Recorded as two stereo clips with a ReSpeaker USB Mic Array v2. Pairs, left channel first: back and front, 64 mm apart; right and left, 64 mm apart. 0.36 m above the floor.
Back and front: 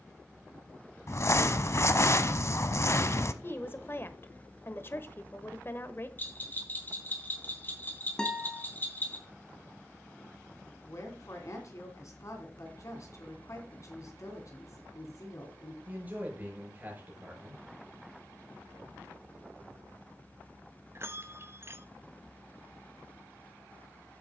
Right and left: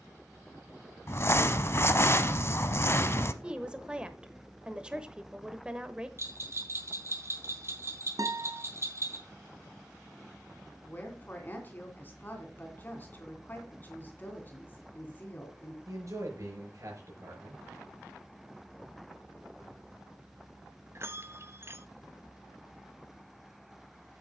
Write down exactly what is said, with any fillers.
He was a play actor, and the church people would have been outraged. Wherefore Antiochus thought it but just to requite the Jews' diligence and zeal. In he enjoyed being in the cash department.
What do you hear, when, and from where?
1.1 s crumpling: 135° right, 0.7 m
3.4 s a woman speaking: 155° left, 1.0 m
6.2 s a bell: 125° left, 1.8 m
8.2 s a guitar: 105° left, 1.0 m
10.8 s a woman speaking: 145° right, 3 m
15.9 s a man speaking: 65° left, 5 m
20.9 s a bell: 45° left, 0.6 m